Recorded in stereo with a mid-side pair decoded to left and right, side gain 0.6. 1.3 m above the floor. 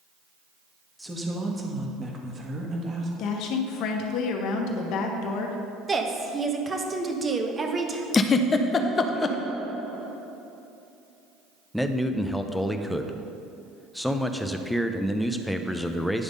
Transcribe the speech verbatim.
So Sir Launcelot met with her and asked, dashing frantically around to the back door. This he is accustomed to do every time. Ned Newton helped all he could. So much has appeared in the newspapers of the race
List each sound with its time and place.
1.0 s a woman speaking: 10° right, 1.5 m; by 3.1 s 45° right, 1.9 m
3.2 s a woman speaking: 65° left, 1.1 m
5.9 s a woman speaking: 25° right, 1.0 m
8.1 s a giggle: 35° left, 0.6 m
11.7 s a man speaking: 5° left, 0.6 m